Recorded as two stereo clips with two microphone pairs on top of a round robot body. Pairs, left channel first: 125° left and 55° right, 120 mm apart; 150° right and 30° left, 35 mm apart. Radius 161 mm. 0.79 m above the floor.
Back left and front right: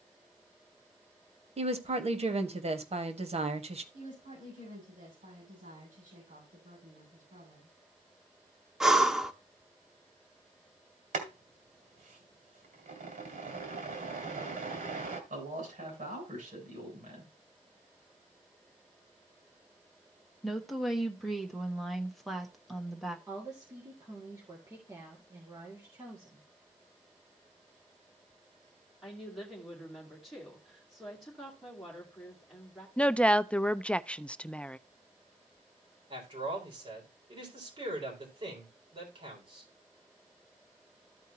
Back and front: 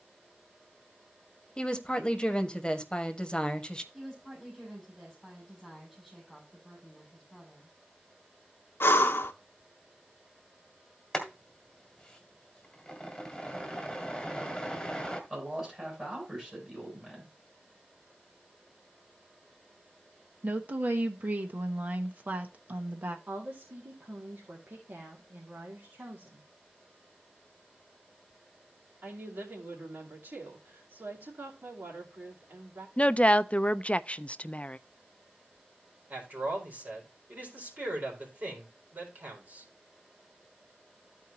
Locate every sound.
1.6 s a woman speaking: 85° right, 1.5 m
3.9 s a woman speaking: 60° right, 7.5 m
8.8 s breathing: 140° right, 0.6 m
11.1 s boiling: 75° right, 1.7 m
15.3 s a man speaking: 45° right, 8 m
20.4 s a woman speaking: 35° left, 1.2 m
23.3 s a woman speaking: 10° left, 2 m
29.0 s a woman speaking: 35° left, 2.5 m
33.0 s a woman speaking: 165° right, 0.6 m
36.1 s a man speaking: 5° right, 4.5 m